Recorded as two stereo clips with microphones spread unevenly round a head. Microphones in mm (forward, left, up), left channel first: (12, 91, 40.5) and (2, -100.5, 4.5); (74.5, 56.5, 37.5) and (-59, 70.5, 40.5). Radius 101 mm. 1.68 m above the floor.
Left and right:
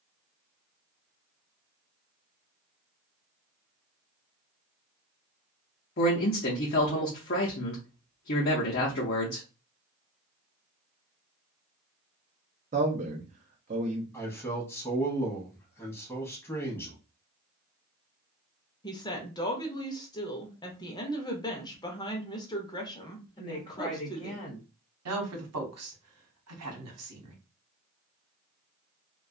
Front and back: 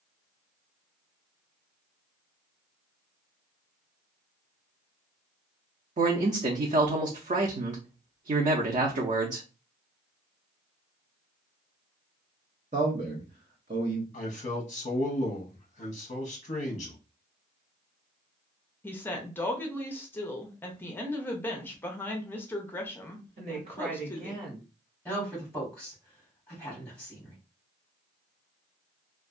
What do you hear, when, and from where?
6.0 s a man speaking: 135° left, 0.6 m
12.7 s a man speaking: 150° right, 0.8 m
14.1 s a man speaking: 20° left, 0.7 m
18.8 s a woman speaking: 60° left, 0.5 m
23.4 s a woman speaking: 155° left, 1.2 m
25.1 s a woman speaking: 85° right, 1.0 m